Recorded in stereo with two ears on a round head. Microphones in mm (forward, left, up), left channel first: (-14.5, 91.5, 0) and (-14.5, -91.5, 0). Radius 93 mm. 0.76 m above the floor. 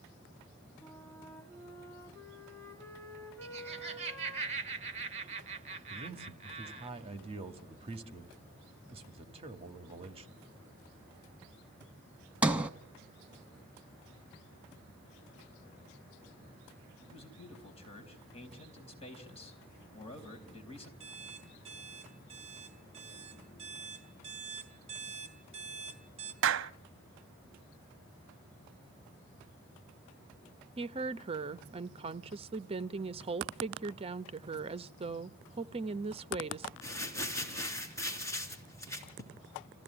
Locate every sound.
0.8 s a flute: 15° left (ahead or behind), 3 m
3.4 s laughter: 35° right (ahead or behind), 3.5 m
5.9 s a man speaking: 30° right (ahead or behind), 2.0 m
12.4 s a sliding door: 5° right (ahead or behind), 0.9 m
17.1 s a man speaking: 30° left (ahead or behind), 4.5 m
21.0 s an alarm clock: 35° right (ahead or behind), 3 m
26.4 s a clap: 65° right (ahead or behind), 0.7 m
30.8 s a woman speaking: 30° right (ahead or behind), 0.7 m
36.8 s crumpling: 15° left (ahead or behind), 3 m